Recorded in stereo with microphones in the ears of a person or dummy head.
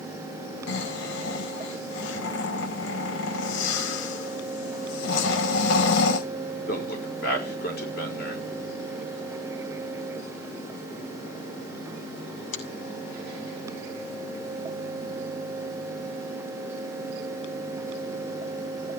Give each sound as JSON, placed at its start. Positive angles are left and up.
{"t": 0.7, "sound": "snoring", "side_deg": 70, "distance_m": 1.1}
{"t": 6.7, "sound": "a man speaking", "side_deg": 60, "distance_m": 4.5}
{"t": 12.5, "sound": "a finger snap", "side_deg": 45, "distance_m": 7.0}